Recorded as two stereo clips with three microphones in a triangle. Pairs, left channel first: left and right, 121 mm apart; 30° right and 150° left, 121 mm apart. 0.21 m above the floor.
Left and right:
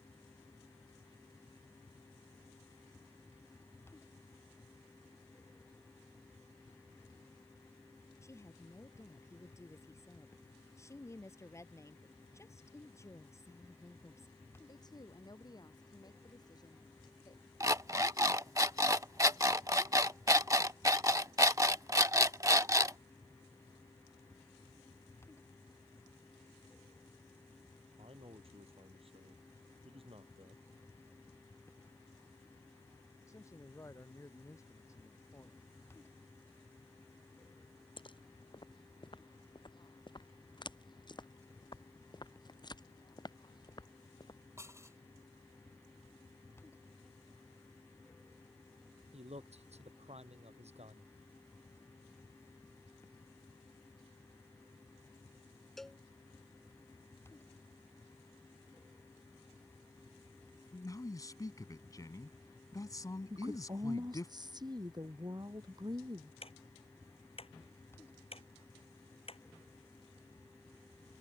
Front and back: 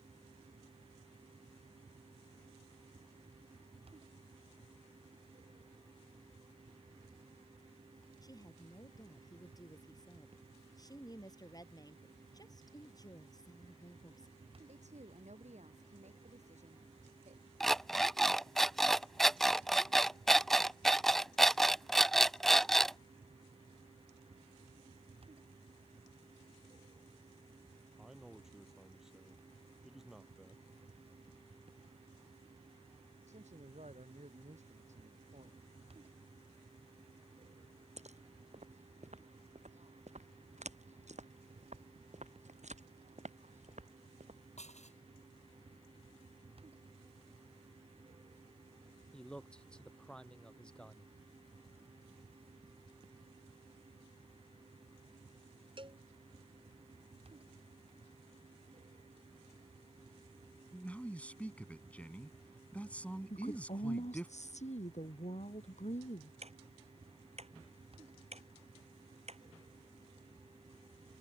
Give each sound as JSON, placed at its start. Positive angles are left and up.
{"t": 8.2, "sound": "a woman speaking", "azimuth_deg": 25}
{"t": 14.7, "sound": "a woman speaking", "azimuth_deg": 145}
{"t": 17.6, "sound": "an alarm clock", "azimuth_deg": -115}
{"t": 28.0, "sound": "a man speaking", "azimuth_deg": -125}
{"t": 33.3, "sound": "a man speaking", "azimuth_deg": 155}
{"t": 38.0, "sound": "footsteps", "azimuth_deg": 135}
{"t": 44.6, "sound": "dishes clattering", "azimuth_deg": -25}
{"t": 49.1, "sound": "a man speaking", "azimuth_deg": -110}
{"t": 55.8, "sound": "a cowbell", "azimuth_deg": 175}
{"t": 60.7, "sound": "a man speaking", "azimuth_deg": 45}
{"t": 63.3, "sound": "a woman speaking", "azimuth_deg": -40}
{"t": 66.4, "sound": "ticking", "azimuth_deg": 125}